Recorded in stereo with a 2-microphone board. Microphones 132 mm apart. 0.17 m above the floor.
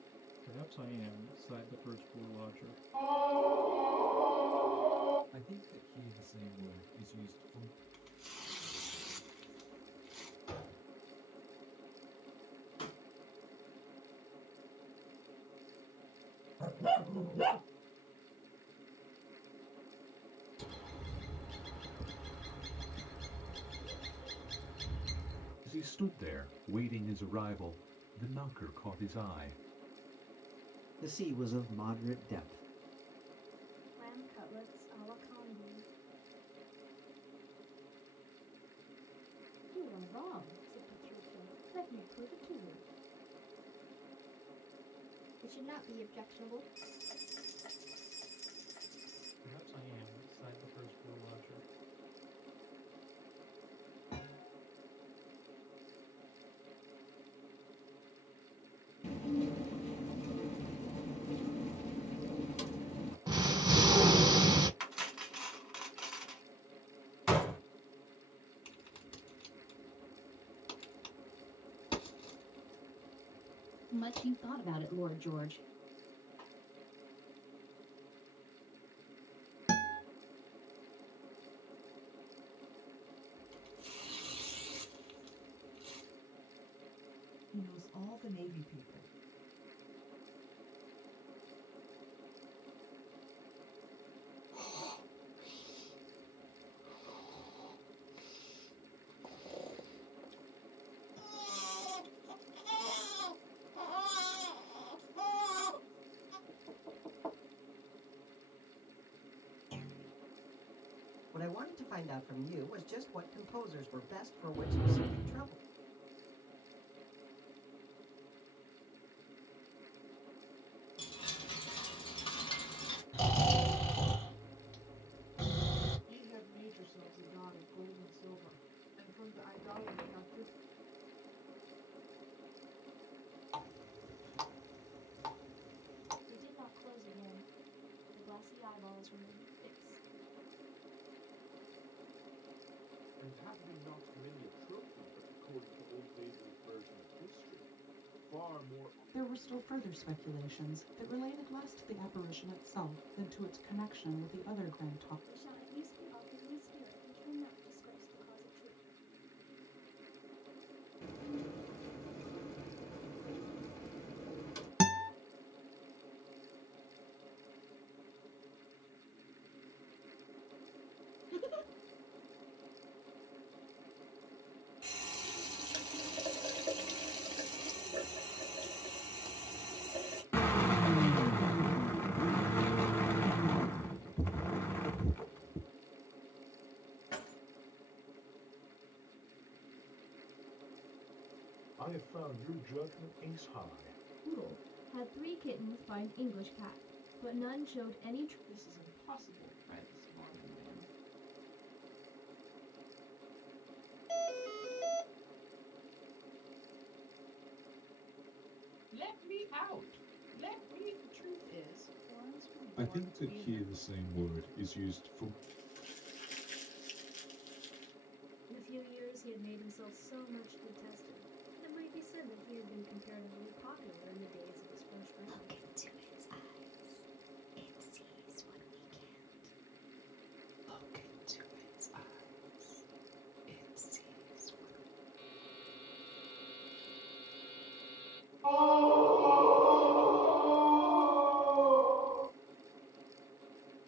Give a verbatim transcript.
Perhaps I am, sighed the first floor lodger. I think that here the same word is used for... As he stood there, waiting his arrival, the knocker caught his eye. The sea was of moderate depth. Lamb cutlets a la Condi. You are wrong, said Petruchio. Let me prove it to you. It should not be objectionable. Perhaps I am, sighed the first floor lodger. Much you thought about it, Lord George. He knows all the Navy people. What I wanted to find out from you was just what composers were best for which specific trouble. Ye have made yourselves a god of gold and silver, and from the idolatry have driven. They did not close again. The glassy eyeballs remained fixed. And have we not many a trophy that, according to old Babel's version of history, far more... There were still further speculations that related less to the apparition itself than to its connection with the other grand talk. They shall at least be offered in a spirit which will not disgrace the cause of truth. I have found your judgment ace high. Poodle had three kittens by an English cat, but none showed any tr- This is impossible, cried the Slavonian man. Let me out! Let me! The truth is, horns were born. I think that here the same word is used for... In a few years he had made himself so much detested that it might be said that he had been comparatively popular in the days of his first reign. Look into its eyes. It sees what we can't. Look into its eyes. It sees what we... Oh!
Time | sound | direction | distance
0.5 | a man speaking | 5° left (ahead or behind) | 1.8 m
2.9 | a scream | 10° right (ahead or behind) | 1.1 m
5.3 | a man speaking | 20° right (ahead or behind) | 1.0 m
7.8 | tearing paper | centre (ahead or behind) | 0.7 m
10.5 | a gunshot | 35° left (ahead or behind) | 2.0 m
12.8 | a pop | 45° left (ahead or behind) | 1.2 m
16.6 | a dog barking | 5° left (ahead or behind) | 1.1 m
20.6 | a bird | centre (ahead or behind) | 0.7 m
25.6 | a man speaking | 15° right (ahead or behind) | 1.2 m
31.0 | a man speaking | 10° right (ahead or behind) | 1.4 m
34.0 | a woman speaking | 5° left (ahead or behind) | 1.1 m
39.7 | a woman speaking | centre (ahead or behind) | 1.6 m
45.4 | a woman speaking | 20° right (ahead or behind) | 1.5 m
46.8 | keys jangling | 25° left (ahead or behind) | 0.8 m
49.4 | a man speaking | 20° left (ahead or behind) | 1.3 m
54.1 | a thud | 55° left (ahead or behind) | 1.2 m
59.0 | dishes clattering | 60° left (ahead or behind) | 1.7 m
63.3 | an explosion | 35° right (ahead or behind) | 0.5 m
64.8 | cutlery clinking | 5° right (ahead or behind) | 0.8 m
67.3 | a gunshot | centre (ahead or behind) | 1.4 m
68.7 | a crack | 40° left (ahead or behind) | 2.0 m
73.9 | a woman speaking | 30° left (ahead or behind) | 1.7 m
76.4 | a snare drum | 20° left (ahead or behind) | 1.6 m
79.7 | a guitar | 20° left (ahead or behind) | 0.9 m
83.4 | tearing paper | 45° right (ahead or behind) | 0.6 m
87.5 | a woman speaking | 25° left (ahead or behind) | 2.0 m
94.5 | breathing | 35° left (ahead or behind) | 1.0 m
101.2 | a baby crying | 60° left (ahead or behind) | 1.9 m
106.5 | knocking | 5° left (ahead or behind) | 1.1 m
109.7 | a clunk | 55° left (ahead or behind) | 1.4 m
111.3 | a man speaking | 35° left (ahead or behind) | 1.9 m
114.5 | a whoosh | 25° left (ahead or behind) | 1.4 m
121.0 | a chime | 40° left (ahead or behind) | 0.8 m
123.1 | snoring | 20° left (ahead or behind) | 1.6 m
126.1 | a woman speaking | 10° left (ahead or behind) | 1.3 m
129.5 | a squeak | 10° right (ahead or behind) | 0.9 m
133.5 | a running tap | 25° right (ahead or behind) | 0.9 m
136.3 | a woman speaking | 30° right (ahead or behind) | 1.1 m
143.2 | a man speaking | 40° left (ahead or behind) | 1.5 m
149.1 | a woman speaking | 35° left (ahead or behind) | 1.4 m
155.3 | a woman speaking | 45° left (ahead or behind) | 2 m
161.0 | dishes clattering | 25° left (ahead or behind) | 1.4 m
164.8 | a guitar | 10° right (ahead or behind) | 0.6 m
171.3 | a giggle | 50° left (ahead or behind) | 0.8 m
174.8 | a running tap | 35° right (ahead or behind) | 0.8 m
180.3 | a drill | 15° left (ahead or behind) | 0.7 m
187.1 | keys jangling | 35° left (ahead or behind) | 1.6 m
191.8 | a man speaking | 10° left (ahead or behind) | 1.6 m
194.2 | a woman speaking | 20° left (ahead or behind) | 2 m
198.5 | a woman speaking | 50° left (ahead or behind) | 1.8 m
204.1 | a doorbell | 5° right (ahead or behind) | 1.5 m
208.9 | a woman speaking | 40° left (ahead or behind) | 1.5 m
211.0 | a woman speaking | 20° right (ahead or behind) | 1.1 m
212.8 | a man speaking | 25° left (ahead or behind) | 1.8 m
215.4 | crumpling | 85° left | 0.9 m
218.5 | a woman speaking | 25° left (ahead or behind) | 1.3 m
225.3 | whispering | 5° right (ahead or behind) | 1.8 m
230.7 | whispering | 10° left (ahead or behind) | 1.4 m
235.2 | a buzzer | 15° left (ahead or behind) | 1.9 m
238.4 | a scream | 30° right (ahead or behind) | 1.4 m